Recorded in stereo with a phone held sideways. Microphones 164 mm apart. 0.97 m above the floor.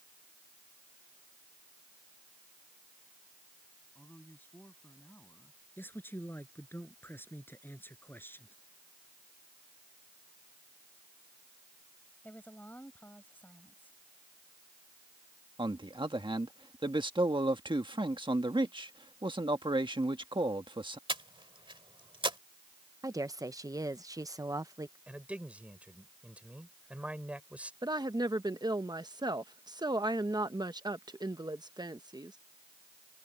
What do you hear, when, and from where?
4.0 s a man speaking: 10° left (ahead or behind)
5.8 s a man speaking: 15° left (ahead or behind)
12.2 s a woman speaking: 10° left (ahead or behind)
15.6 s a man speaking: 30° right (ahead or behind)
21.1 s breathing: 35° right (ahead or behind)
23.0 s a woman speaking: 20° right (ahead or behind)
25.1 s a man speaking: 10° right (ahead or behind)
27.8 s a woman speaking: 25° right (ahead or behind)